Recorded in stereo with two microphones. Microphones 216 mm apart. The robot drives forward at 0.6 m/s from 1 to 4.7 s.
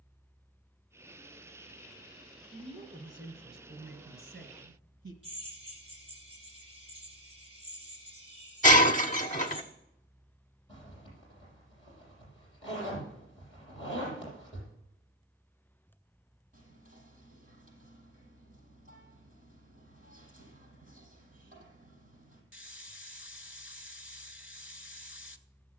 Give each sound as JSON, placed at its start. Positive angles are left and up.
{"t": 2.5, "sound": "a woman speaking", "side_deg": -55, "distance_m": 1.9}
{"t": 5.2, "sound": "a drill", "side_deg": 35, "distance_m": 8.0}
{"t": 8.6, "sound": "breaking glass", "side_deg": 35, "distance_m": 0.6}
{"t": 10.7, "sound": "a zipper", "side_deg": 20, "distance_m": 6.5}
{"t": 16.5, "sound": "whispering", "side_deg": -35, "distance_m": 5.5}
{"t": 22.5, "sound": "a hiss", "side_deg": 55, "distance_m": 0.6}